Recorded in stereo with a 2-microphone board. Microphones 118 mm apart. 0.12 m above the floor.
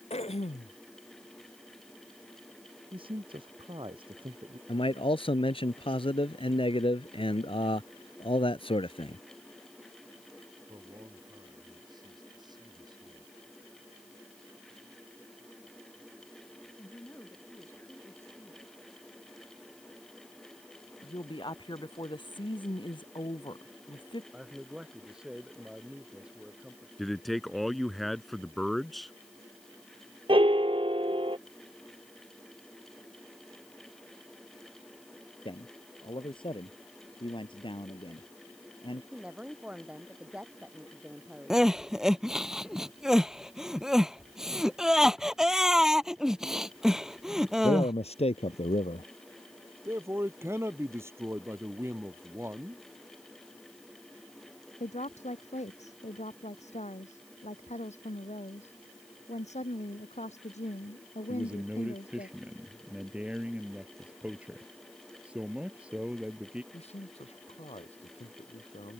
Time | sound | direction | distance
0.1 | throat clearing | 65° left (ahead or behind) | ?
2.9 | a man speaking | 50° right (ahead or behind) | ?
4.7 | a man speaking | 50° left (ahead or behind) | ?
10.7 | a man speaking | 35° right (ahead or behind) | ?
16.8 | a woman speaking | 20° left (ahead or behind) | ?
21.0 | a woman speaking | 40° left (ahead or behind) | ?
24.3 | a man speaking | 5° right (ahead or behind) | ?
27.0 | a man speaking | centre (ahead or behind) | ?
30.3 | a piano | 55° right (ahead or behind) | ?
35.5 | a man speaking | 45° left (ahead or behind) | ?
39.1 | a woman speaking | 10° right (ahead or behind) | ?
41.5 | crying | 5° right (ahead or behind) | ?
47.6 | a man speaking | 60° left (ahead or behind) | ?
49.9 | a man speaking | 20° right (ahead or behind) | ?
54.8 | a woman speaking | 75° left (ahead or behind) | ?
61.3 | a man speaking | 10° right (ahead or behind) | ?
66.7 | a man speaking | 65° left (ahead or behind) | ?